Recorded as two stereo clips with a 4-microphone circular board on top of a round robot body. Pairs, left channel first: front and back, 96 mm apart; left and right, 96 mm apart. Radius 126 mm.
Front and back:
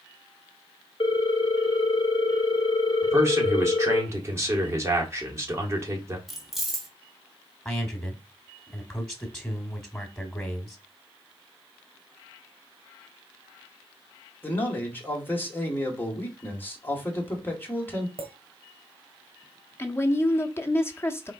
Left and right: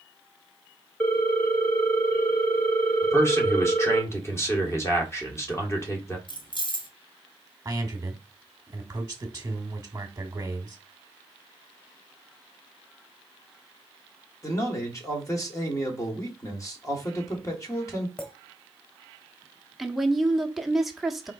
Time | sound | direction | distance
1.0 | a ringtone | 20° left | 1.1 m
3.0 | a man speaking | 135° left | 1.9 m
6.3 | keys jangling | 95° left | 1.2 m
7.7 | a man speaking | 60° right | 1.5 m
14.4 | a man speaking | 55° left | 1.6 m
18.2 | a clink | 170° left | 1.4 m
19.8 | a woman speaking | 5° right | 1.0 m